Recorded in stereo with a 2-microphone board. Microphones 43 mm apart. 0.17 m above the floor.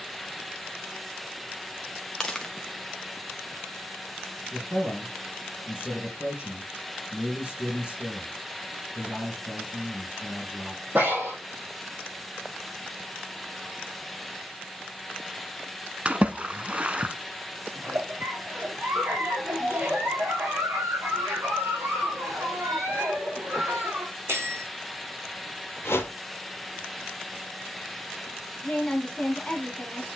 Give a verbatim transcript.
The fellow, instead of approaching, merely stood and stared, his eyes striking and his jaw dropped. Jane understands everything I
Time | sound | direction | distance
2.2 | footsteps | 10° left (ahead or behind) | 1.2 m
4.5 | a man speaking | 30° right (ahead or behind) | 3.5 m
10.9 | breathing | 50° right (ahead or behind) | 4 m
16.1 | a splash | 30° right (ahead or behind) | 0.7 m
17.8 | a giggle | 70° right (ahead or behind) | 4.5 m
24.3 | a bell | 75° right (ahead or behind) | 4 m
25.8 | a whoosh | 75° left (ahead or behind) | 1.6 m
28.6 | a woman speaking | 15° left (ahead or behind) | 1.3 m